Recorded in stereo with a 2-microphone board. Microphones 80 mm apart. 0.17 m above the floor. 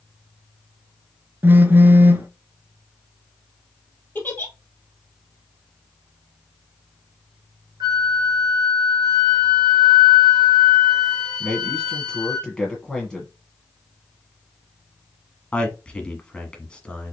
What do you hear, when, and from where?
1.4 s a phone buzzing: 25° right (ahead or behind), 0.6 m
4.2 s a giggle: 25° left (ahead or behind), 1.5 m
7.8 s a flute: 70° right (ahead or behind), 2 m
11.4 s a man speaking: 10° left (ahead or behind), 1.5 m
15.5 s a man speaking: 15° left (ahead or behind), 1.2 m